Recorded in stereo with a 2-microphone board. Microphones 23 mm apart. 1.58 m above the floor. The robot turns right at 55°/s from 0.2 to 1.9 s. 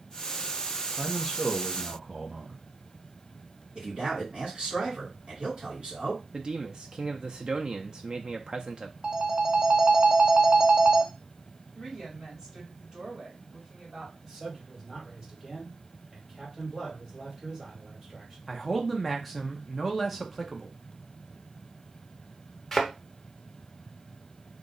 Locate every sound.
1.0 s a man speaking: 155° left, 1.0 m; by 2.6 s 155° right, 1.0 m
3.8 s a man speaking: 40° right (ahead or behind), 1.9 m
6.3 s a man speaking: 35° right (ahead or behind), 0.5 m
9.0 s a phone ringing: 35° right (ahead or behind), 0.6 m
11.8 s a woman speaking: 20° right (ahead or behind), 2.5 m
14.2 s a man speaking: 20° right (ahead or behind), 2.5 m
18.5 s a man speaking: centre (ahead or behind), 1.0 m
22.7 s a thud: 15° left (ahead or behind), 1.0 m